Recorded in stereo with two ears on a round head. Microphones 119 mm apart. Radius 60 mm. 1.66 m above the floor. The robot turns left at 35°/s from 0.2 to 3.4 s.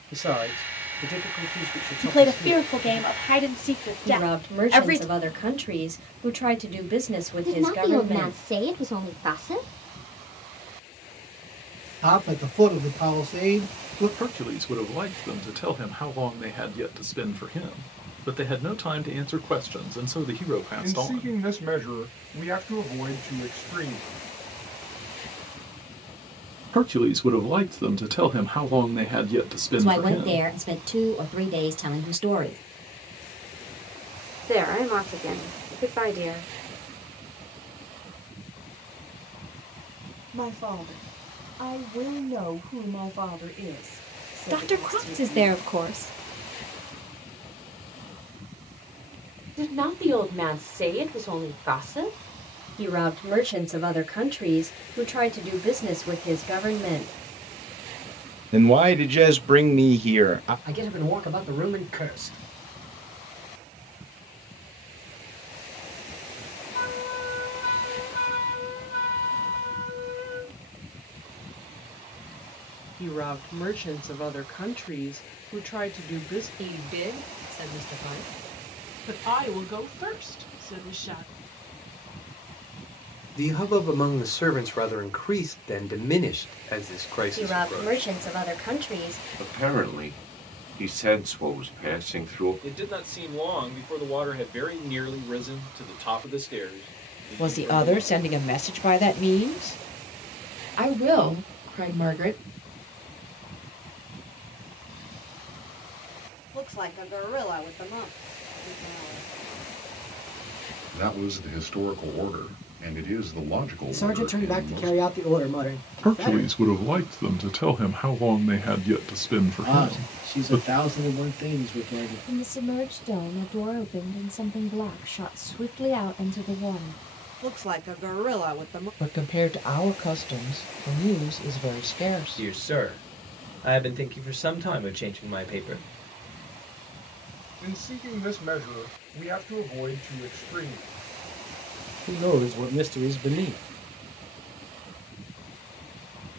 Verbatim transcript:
Besides, the difficulties which he played a fearful game of hide-and-seek with death. He robbed merchants Every of other countries who tried to do business with Did his not government. Did the old man say it was only gossip? Up at the foot of the palisade, well, Hercules would have liked them to tell him how long they had yet to spin for him, but they had no time to answer questions, and so the hero passed on. In seeking this measure, we have to avoid two extremes. Hercules would have liked them to tell him how long they had yet to spin for him. So I went there and spent two or three days telling him stories. There, I am off again. Goodbye, dear. My father. I will know who my father is. Doctor Crofts is there, of course. Did not the old man say it was only gossip? He robbed merchants of other countries who tried to do business with his government. Then why did you just bring me here? I, I get up and walk about the room and cursed. He robbed merchants of other countries who tried to do business. He did, said Mister Punch. But I will go first, said the Shadow. The hubbub among the servants rather increased than diminished as this crisis approached. He robbed approached. merchants of other countries. Apparently, he sensed what was passing through. It did not seem long before the water had very nearly risen to the top of the stairs. Was the other below. sending a message by that means? I will, cried Margaret. Looks like a gorilla with the mumps, Mister Alice. That was the historical order, and it is the logical order. The sergeant turned back to carry out the order, muttering, Hercules would have liked them to tell him how long they had yet to spin for ah, him. She's but... a thousand and one things, replied the... In the submerged dome, a door opened and something black shot swiftly out into the water. Looks like a gorilla with the... But compared to our customs, the news is very scarce. Dear sir, I have been thinking for some time of changing my paper. In seeking this measure, we have to avoid two extremes. Who knows what mysteries beneath?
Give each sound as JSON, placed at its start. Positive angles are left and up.
{"t": 0.1, "sound": "a man speaking", "azimuth_deg": -145, "distance_m": 0.8}
{"t": 2.0, "sound": "a woman speaking", "side_deg": 25, "distance_m": 0.8}
{"t": 4.0, "sound": "a woman speaking", "side_deg": -50, "distance_m": 1.0}
{"t": 7.5, "sound": "a woman speaking", "side_deg": -30, "distance_m": 0.8}
{"t": 12.0, "sound": "a man speaking", "side_deg": -70, "distance_m": 1.1}
{"t": 14.2, "sound": "a man speaking", "side_deg": -15, "distance_m": 0.8}
{"t": 20.8, "sound": "a man speaking", "side_deg": -15, "distance_m": 1.4}
{"t": 26.7, "sound": "a man speaking", "side_deg": -35, "distance_m": 0.6}
{"t": 29.8, "sound": "a woman speaking", "side_deg": -45, "distance_m": 0.9}
{"t": 34.5, "sound": "a woman speaking", "side_deg": -20, "distance_m": 0.9}
{"t": 40.3, "sound": "a woman speaking", "side_deg": -55, "distance_m": 1.2}
{"t": 44.5, "sound": "a woman speaking", "side_deg": -50, "distance_m": 0.5}
{"t": 49.6, "sound": "a woman speaking", "side_deg": -20, "distance_m": 1.2}
{"t": 52.8, "sound": "a woman speaking", "side_deg": -35, "distance_m": 1.2}
{"t": 58.5, "sound": "a man speaking", "side_deg": -50, "distance_m": 0.5}
{"t": 60.6, "sound": "a man speaking", "side_deg": -80, "distance_m": 1.4}
{"t": 66.7, "sound": "a flute", "side_deg": 70, "distance_m": 0.9}
{"t": 73.0, "sound": "a woman speaking", "side_deg": 10, "distance_m": 1.0}
{"t": 76.6, "sound": "a woman speaking", "side_deg": -60, "distance_m": 1.0}
{"t": 79.1, "sound": "a woman speaking", "side_deg": -35, "distance_m": 1.2}
{"t": 83.4, "sound": "a man speaking", "side_deg": 25, "distance_m": 0.8}
{"t": 87.4, "sound": "a woman speaking", "side_deg": -10, "distance_m": 1.2}
{"t": 89.4, "sound": "a man speaking", "side_deg": -65, "distance_m": 1.0}
{"t": 92.6, "sound": "a man speaking", "side_deg": -10, "distance_m": 1.1}
{"t": 97.4, "sound": "a woman speaking", "side_deg": 55, "distance_m": 0.5}
{"t": 100.8, "sound": "a woman speaking", "side_deg": -65, "distance_m": 1.0}
{"t": 106.5, "sound": "a woman speaking", "side_deg": 45, "distance_m": 0.9}
{"t": 110.9, "sound": "a man speaking", "side_deg": -80, "distance_m": 1.1}
{"t": 113.9, "sound": "a man speaking", "side_deg": 20, "distance_m": 0.6}
{"t": 116.0, "sound": "a man speaking", "side_deg": -5, "distance_m": 0.5}
{"t": 119.6, "sound": "a man speaking", "side_deg": -65, "distance_m": 1.2}
{"t": 122.3, "sound": "a woman speaking", "side_deg": 20, "distance_m": 0.8}
{"t": 127.4, "sound": "a woman speaking", "side_deg": -45, "distance_m": 0.5}
{"t": 129.0, "sound": "a woman speaking", "side_deg": 35, "distance_m": 0.6}
{"t": 132.4, "sound": "a man speaking", "side_deg": -75, "distance_m": 1.5}
{"t": 137.6, "sound": "a man speaking", "side_deg": -75, "distance_m": 1.4}
{"t": 142.1, "sound": "a man speaking", "side_deg": -50, "distance_m": 0.6}